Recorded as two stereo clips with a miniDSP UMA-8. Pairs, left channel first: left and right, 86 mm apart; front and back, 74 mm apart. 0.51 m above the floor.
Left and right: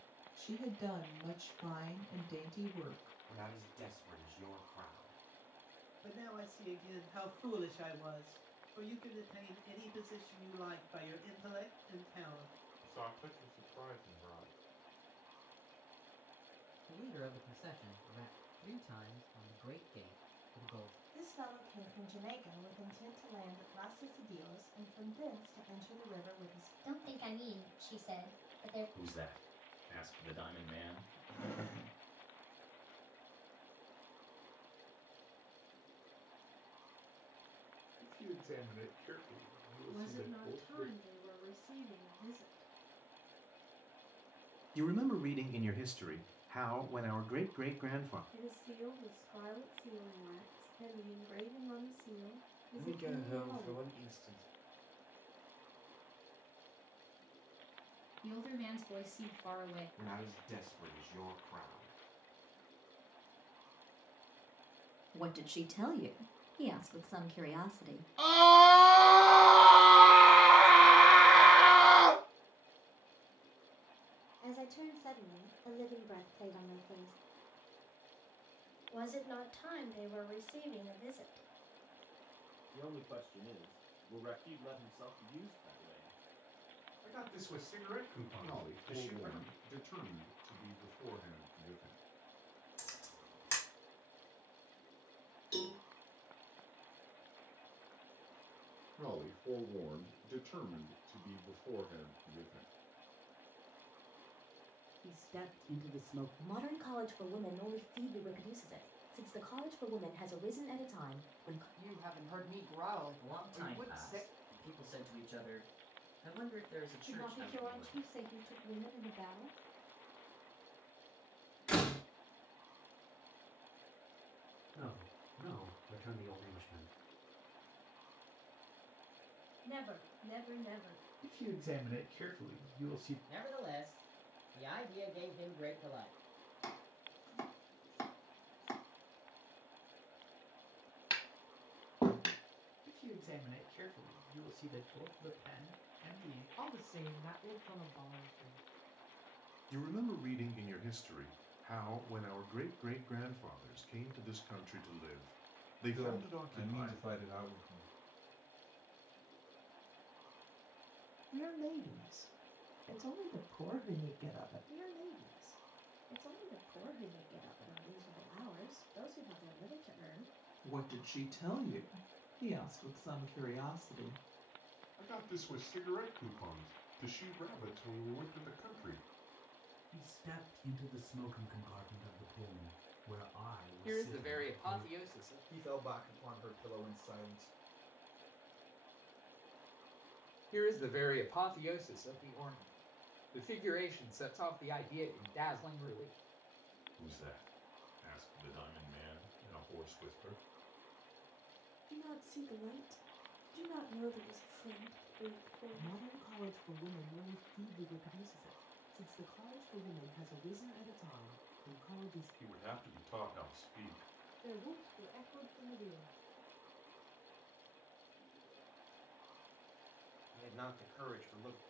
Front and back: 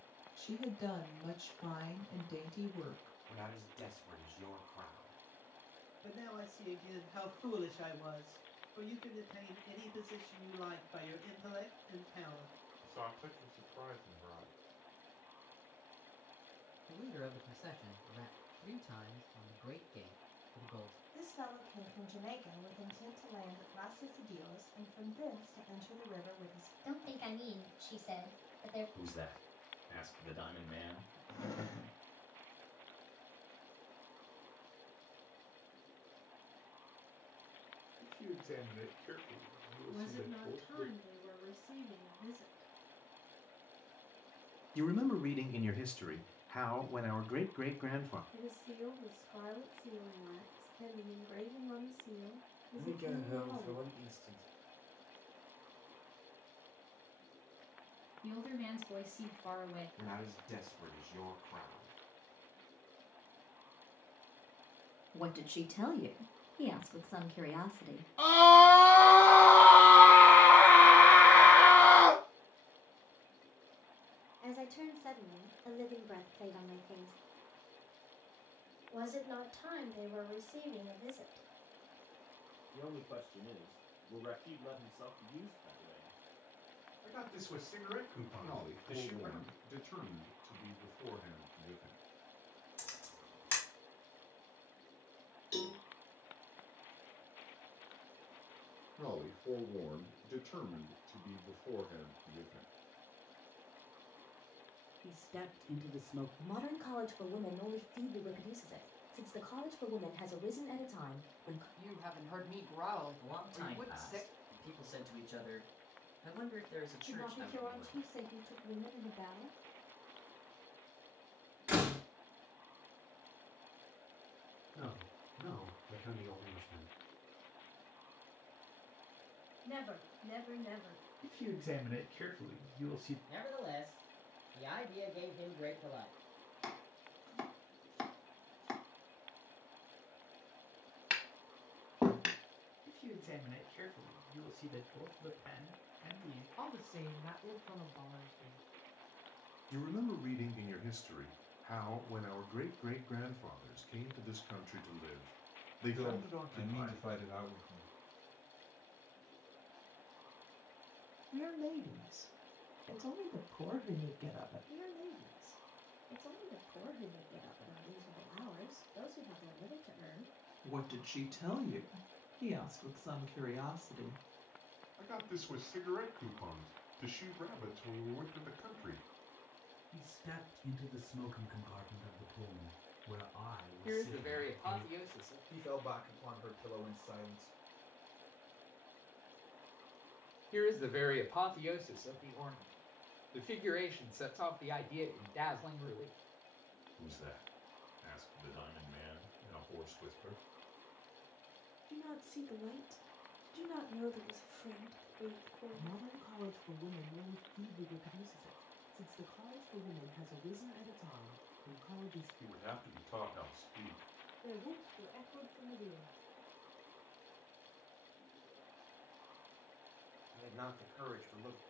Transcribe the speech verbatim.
She had done much fine and dainty work. "And I'm as desperate as your crown." But now I see again how foolish I was, for you can attain any position you like by your intellect and talent. I saw a touch of surprise in her eyes. The leader of the procession rapped three times on the great gate with a boast. This fellow came from Jamaica with intent to land at Las Isidios and from thence to enter the river with his... "Don't think I mean," she said, "but there..." "Who's that?" asked the Diamond Man. If you examine it carefully, you will Was see it that not both time they were receiving a visit? You remember reading in your history how, when our great-great-grandfather... It is sealed with scarlet sealing wax, and the engraving on the seal is... Let me go home for one instant. The older man's voice seemed far away. "We're not as desperate as your crown." "What did she tell you?" he asked with some curiosity. As I turned suddenly, a living breath played on my face. Was it not time they were receiving a visit? The only question is, will Rakib let himself be used that way? I got this with cigarette coupons. Nolly, forewarned, determined to be beforehand with him. Nolly, forewarned, determined to be beforehand with him. He stepped into the smoke. The modern College for Women only feebly reproduces it, since the College for Women has arisen at a time when... You haven't heard me growl. A long time passed. Say... People said to each other, I wonder if there is a church out in the wood. Did not the Huron chief say he took women in the battle? No, no, the cunning old Englishman. Never, never, never. If you examine it carefully, you will see... Nevertheless, the idea gave him great delight. If you examine it carefully, you will see that both the pen and the ink... All the same, that look gonna bother me. You remember reading in your history how, when our great-great-grandfathers came to this country to live, they Go. found it occupied... I mean to fight it out with you. We are ladies. It's only the poor who need get up at... We are ladies. It's only the poor who need get up at unreasonable hours, those who have their living to earn. What did she tell you? He asked with some curiosity. I got this with cigarette coupons to shoot rabbits when we went to the country. He stepped into the smoking compartment of the Pullman, where I was Here's sitting. Here's the very apotheosis of... He fell back upon her pillow in silence. Here is the very apotheosis of the ornament. The figuration sets off the idea in dazzling relief. Who's that? Asked the Diamond Man in a hoarse whisper. Do you not see the light? Do you not know there was a friend that waited for you? The modern College for Women only feebly reproduces it, since the College for Women has arisen at a time when colleges... He would have to be taught how to speak. Their whoops were echoed from the rear. I had not the courage for looking.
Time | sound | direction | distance
0.4 | a woman speaking | 40° right | 2.5 m
3.3 | a man speaking | 35° right | 3 m
6.0 | a man speaking | 30° right | 2.5 m
12.8 | a man speaking | 135° left | 1.6 m
16.9 | a man speaking | 35° right | 2 m
21.1 | a woman speaking | 45° right | 2.5 m
26.8 | a woman speaking | 50° right | 2.5 m
28.9 | a man speaking | 20° right | 1.9 m
31.3 | a drawer | 25° left | 0.6 m
38.0 | a man speaking | 65° right | 1.1 m
39.9 | a woman speaking | 55° right | 3 m
44.8 | a man speaking | 40° right | 0.7 m
48.3 | a woman speaking | 25° right | 2.5 m
52.8 | a man speaking | 165° left | 1.1 m
58.2 | a woman speaking | 10° right | 1.1 m
60.0 | a man speaking | 10° left | 1.4 m
65.1 | a woman speaking | 10° right | 0.9 m
68.2 | a scream | 5° left | 0.9 m
74.4 | a woman speaking | 75° left | 0.9 m
78.9 | a woman speaking | 160° left | 1.4 m
82.7 | a man speaking | 25° right | 1.2 m
87.0 | a man speaking | 20° right | 2 m
88.4 | a man speaking | 40° left | 1.4 m
92.8 | a camera shutter | 45° left | 1.5 m
95.5 | a cowbell | 45° right | 2.5 m
99.0 | a man speaking | 40° right | 1.8 m
105.0 | a man speaking | 100° right | 0.6 m
106.4 | a woman speaking | 10° right | 1.5 m
111.8 | a woman speaking | 80° right | 1.4 m
113.2 | a man speaking | 25° right | 3 m
117.1 | a woman speaking | 15° right | 1.7 m
121.7 | a door slam | 160° left | 0.8 m
124.8 | a man speaking | 50° right | 3 m
129.6 | a woman speaking | 50° right | 2.5 m
131.2 | a man speaking | 55° right | 2.5 m
133.3 | a man speaking | 40° right | 2.5 m
136.6 | chopping | 70° left | 1.0 m
141.1 | tapping | 105° left | 0.9 m
142.8 | a man speaking | 55° right | 2.5 m
146.6 | a woman speaking | 55° left | 1.5 m
149.7 | a man speaking | 10° right | 1.1 m
155.9 | a man speaking | 45° right | 2.5 m
161.3 | a woman speaking | 130° right | 0.9 m
164.7 | a woman speaking | 15° right | 1.1 m
170.6 | a woman speaking | 90° left | 1.0 m
175.0 | a man speaking | 110° left | 1.6 m
179.9 | a man speaking | 55° right | 3.5 m
183.8 | a woman speaking | 5° left | 1.0 m
185.5 | a man speaking | 35° right | 2 m
190.5 | a woman speaking | 60° left | 0.9 m
197.0 | a man speaking | 20° right | 2.5 m
201.9 | a woman speaking | 85° right | 0.9 m
205.7 | a woman speaking | 135° left | 1.7 m
212.4 | a man speaking | straight ahead | 1.6 m
214.4 | a woman speaking | 30° right | 1.7 m
220.3 | a man speaking | straight behind | 1.1 m